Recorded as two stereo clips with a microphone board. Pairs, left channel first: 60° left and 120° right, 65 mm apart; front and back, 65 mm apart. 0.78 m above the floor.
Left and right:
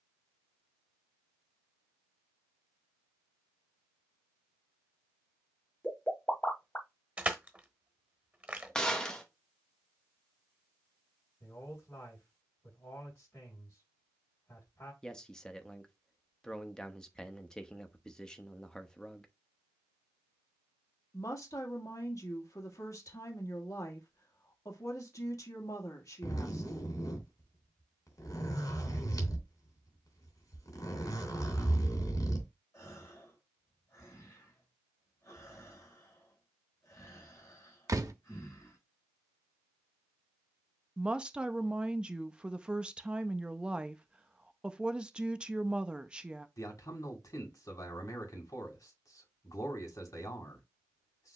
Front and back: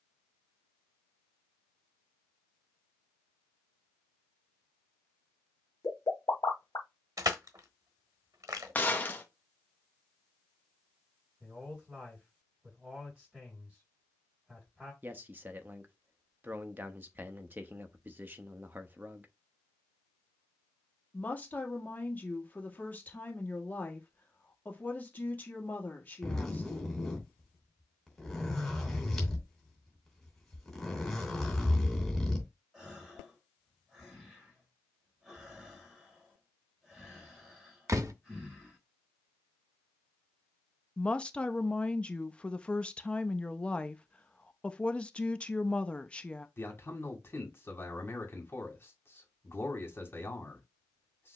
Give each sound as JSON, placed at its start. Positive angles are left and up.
{"t": 5.8, "sound": "a pop", "azimuth_deg": 0, "distance_m": 1.1}
{"t": 7.2, "sound": "crushing", "azimuth_deg": 175, "distance_m": 0.9}
{"t": 8.8, "sound": "a gunshot", "azimuth_deg": -5, "distance_m": 0.9}
{"t": 11.4, "sound": "a man speaking", "azimuth_deg": 110, "distance_m": 3.0}
{"t": 15.0, "sound": "a man speaking", "azimuth_deg": 135, "distance_m": 0.8}
{"t": 21.1, "sound": "a woman speaking", "azimuth_deg": 55, "distance_m": 1.6}
{"t": 26.2, "sound": "a zipper", "azimuth_deg": 90, "distance_m": 3.0}
{"t": 32.7, "sound": "a gasp", "azimuth_deg": 100, "distance_m": 2.5}
{"t": 37.9, "sound": "a door slam", "azimuth_deg": -145, "distance_m": 0.7}
{"t": 41.0, "sound": "a woman speaking", "azimuth_deg": -55, "distance_m": 0.5}
{"t": 46.6, "sound": "a man speaking", "azimuth_deg": 50, "distance_m": 1.9}